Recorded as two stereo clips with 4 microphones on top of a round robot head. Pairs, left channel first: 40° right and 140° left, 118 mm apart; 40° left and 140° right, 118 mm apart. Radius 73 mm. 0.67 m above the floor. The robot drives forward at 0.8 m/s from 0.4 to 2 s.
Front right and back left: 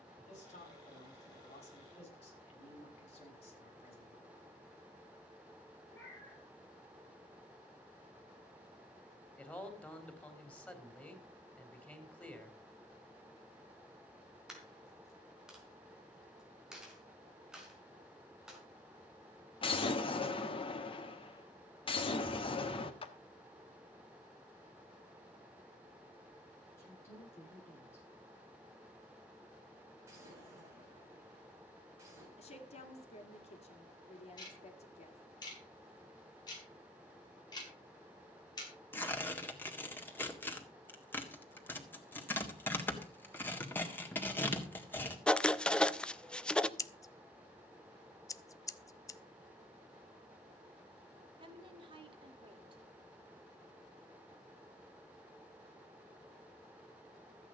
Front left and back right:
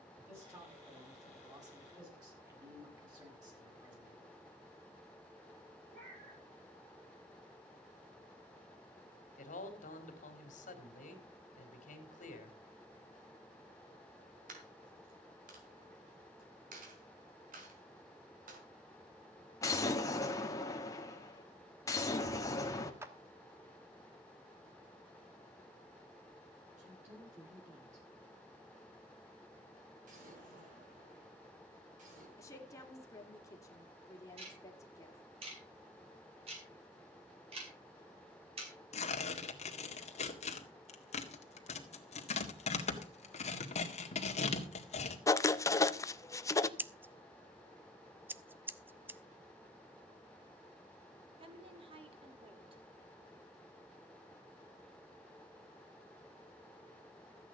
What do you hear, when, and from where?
0.2 s a man speaking: 70° right, 7 m; by 4.4 s 80° right, 7 m
5.9 s a cat meowing: 115° right, 8 m
9.4 s a man speaking: 35° left, 3 m
14.5 s a dropped coin: 135° right, 4 m
19.6 s an explosion: 15° right, 1.7 m
23.0 s a clap: 75° right, 1.5 m
26.8 s a woman speaking: 110° right, 9 m
30.1 s an explosion: 155° right, 6 m
32.4 s a woman speaking: 20° right, 2.5 m
34.4 s ticking: 100° right, 5 m
38.9 s tearing paper: 30° left, 1.9 m
45.3 s writing: 30° left, 0.7 m
46.8 s scissors: 80° right, 0.7 m
51.4 s a woman speaking: straight behind, 2.5 m